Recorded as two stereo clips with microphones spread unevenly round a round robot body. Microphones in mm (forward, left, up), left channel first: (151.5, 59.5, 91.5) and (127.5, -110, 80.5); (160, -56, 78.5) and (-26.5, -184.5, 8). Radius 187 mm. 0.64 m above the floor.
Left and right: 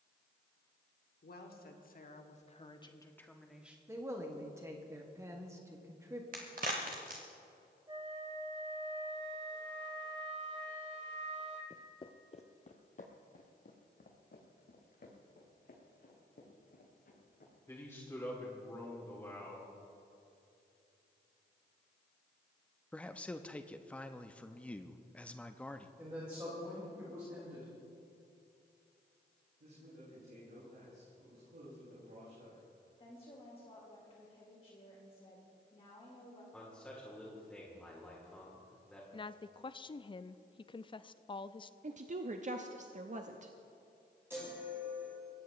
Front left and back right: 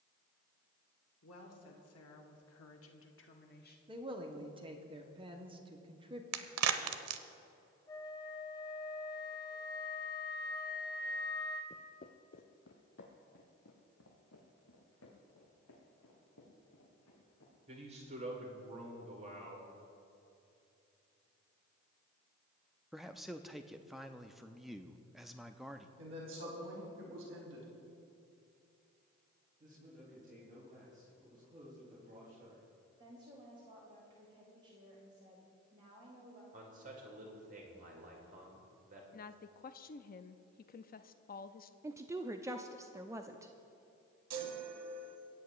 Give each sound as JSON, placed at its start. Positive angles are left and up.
{"t": 1.2, "sound": "a woman speaking", "azimuth_deg": 70, "distance_m": 2.0}
{"t": 3.9, "sound": "a man speaking", "azimuth_deg": -160, "distance_m": 1.4}
{"t": 6.3, "sound": "a crack", "azimuth_deg": -160, "distance_m": 0.7}
{"t": 7.9, "sound": "a flute", "azimuth_deg": -40, "distance_m": 6.0}
{"t": 11.7, "sound": "footsteps", "azimuth_deg": 20, "distance_m": 0.8}
{"t": 17.7, "sound": "a man speaking", "azimuth_deg": 160, "distance_m": 2.0}
{"t": 22.9, "sound": "a man speaking", "azimuth_deg": 160, "distance_m": 0.6}
{"t": 26.0, "sound": "a woman speaking", "azimuth_deg": -175, "distance_m": 4.5}
{"t": 29.6, "sound": "a man speaking", "azimuth_deg": -95, "distance_m": 4.5}
{"t": 33.0, "sound": "a woman speaking", "azimuth_deg": 145, "distance_m": 2.5}
{"t": 36.5, "sound": "a man speaking", "azimuth_deg": 165, "distance_m": 2.5}
{"t": 39.1, "sound": "a woman speaking", "azimuth_deg": 65, "distance_m": 0.5}
{"t": 41.8, "sound": "a woman speaking", "azimuth_deg": -90, "distance_m": 0.8}
{"t": 44.3, "sound": "a chime", "azimuth_deg": 180, "distance_m": 1.0}